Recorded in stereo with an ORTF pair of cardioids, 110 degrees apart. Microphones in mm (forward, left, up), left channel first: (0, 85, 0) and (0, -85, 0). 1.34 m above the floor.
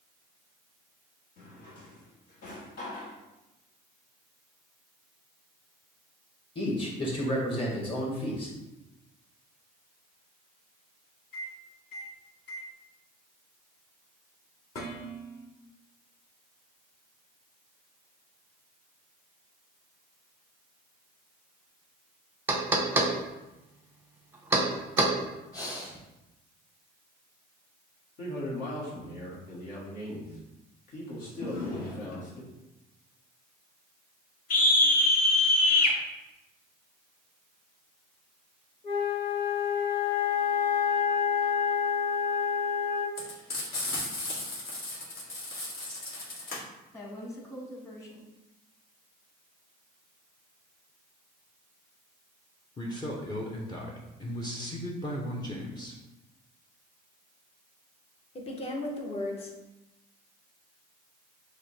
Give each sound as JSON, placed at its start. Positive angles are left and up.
{"t": 1.4, "sound": "a drawer", "azimuth_deg": 60, "distance_m": 1.3}
{"t": 6.5, "sound": "a man speaking", "azimuth_deg": 30, "distance_m": 1.5}
{"t": 11.3, "sound": "a microwave", "azimuth_deg": 25, "distance_m": 2.0}
{"t": 14.8, "sound": "dishes clattering", "azimuth_deg": 60, "distance_m": 1.9}
{"t": 22.5, "sound": "knocking", "azimuth_deg": -10, "distance_m": 0.7}
{"t": 25.5, "sound": "breathing", "azimuth_deg": 20, "distance_m": 1.2}
{"t": 28.2, "sound": "a man speaking", "azimuth_deg": 65, "distance_m": 1.3}
{"t": 31.4, "sound": "a drawer", "azimuth_deg": 60, "distance_m": 1.2}
{"t": 34.5, "sound": "a scream", "azimuth_deg": 50, "distance_m": 1.2}
{"t": 38.8, "sound": "a flute", "azimuth_deg": 35, "distance_m": 1.4}
{"t": 43.2, "sound": "frying", "azimuth_deg": 60, "distance_m": 1.8}
{"t": 46.9, "sound": "a woman speaking", "azimuth_deg": 15, "distance_m": 1.3}
{"t": 52.8, "sound": "a man speaking", "azimuth_deg": 25, "distance_m": 0.7}
{"t": 58.4, "sound": "a woman speaking", "azimuth_deg": 35, "distance_m": 0.9}